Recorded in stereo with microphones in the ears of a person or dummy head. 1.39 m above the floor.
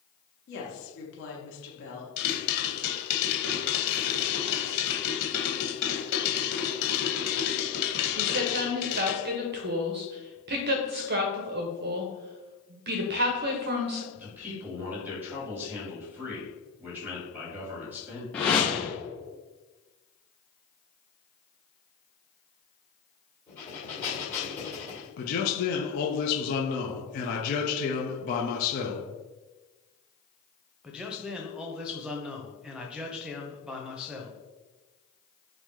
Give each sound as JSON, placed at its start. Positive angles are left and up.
{"t": 0.5, "sound": "a woman speaking", "side_deg": 60, "distance_m": 1.4}
{"t": 2.2, "sound": "a pop", "side_deg": 55, "distance_m": 1.5}
{"t": 8.2, "sound": "a woman speaking", "side_deg": -60, "distance_m": 0.9}
{"t": 14.1, "sound": "a man speaking", "side_deg": -10, "distance_m": 1.9}
{"t": 18.3, "sound": "a whoosh", "side_deg": 5, "distance_m": 0.5}
{"t": 23.5, "sound": "breathing", "side_deg": 15, "distance_m": 1.8}
{"t": 25.2, "sound": "a man speaking", "side_deg": 40, "distance_m": 0.6}
{"t": 30.8, "sound": "a man speaking", "side_deg": -10, "distance_m": 0.7}